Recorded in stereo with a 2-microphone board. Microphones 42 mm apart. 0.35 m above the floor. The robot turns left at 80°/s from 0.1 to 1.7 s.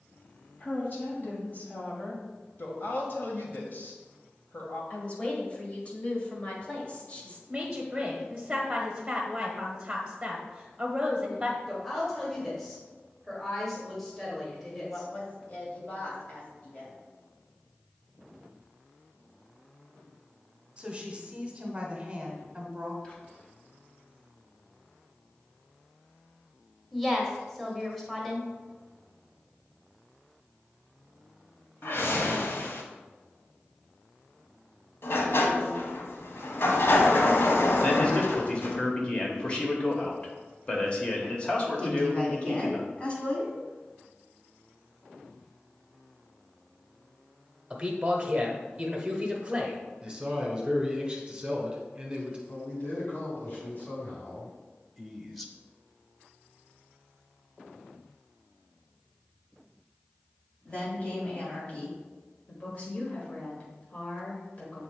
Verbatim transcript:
Her attendance, however, though I'll tell you this, her op- I was waiting for you to move from my place, she said. Major Brigg, who sat by his fat wife on the top step, arose and but Though I'll tell you this, her eyes looked steadily into his. What was er die was? Asked Edith. So she seized him by the hand and brought. Yes, Sylvia responded. Then his difficulties with her began, for she would go out. But as he had his housework to do, he could not. asked William. A peat bog here, even a few feet of clay. Desai was very anxious to sell it, and they would. But we did accomplish it somehow. Ease. Then came anarchy. The books you have read are the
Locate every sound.
0.6 s a woman speaking: 135° left, 1.8 m; by 2.2 s 50° left, 1.8 m
2.6 s a woman speaking: 50° left (ahead or behind), 1.4 m
4.9 s a woman speaking: 30° left (ahead or behind), 1.5 m
7.5 s a woman speaking: 15° right (ahead or behind), 1.1 m
11.7 s a woman speaking: 5° left (ahead or behind), 1.6 m
14.9 s a woman speaking: 35° left (ahead or behind), 2.5 m
20.8 s a woman speaking: 25° right (ahead or behind), 1.0 m
23.0 s whispering: 25° left (ahead or behind), 1.0 m
26.9 s a woman speaking: 5° left (ahead or behind), 1.5 m
31.8 s a whoosh: 65° left (ahead or behind), 0.9 m
35.0 s a sliding door: 70° left (ahead or behind), 0.8 m
37.8 s a man speaking: 25° left (ahead or behind), 1.2 m
41.8 s a woman speaking: 30° left (ahead or behind), 1.7 m
47.7 s a man speaking: 20° right (ahead or behind), 0.9 m
50.0 s a man speaking: 25° right (ahead or behind), 1.4 m
52.5 s a man speaking: 45° left (ahead or behind), 3 m
55.0 s a man speaking: centre (ahead or behind), 0.9 m
60.6 s a woman speaking: 35° left (ahead or behind), 2.5 m
62.5 s a woman speaking: 35° left (ahead or behind), 1.2 m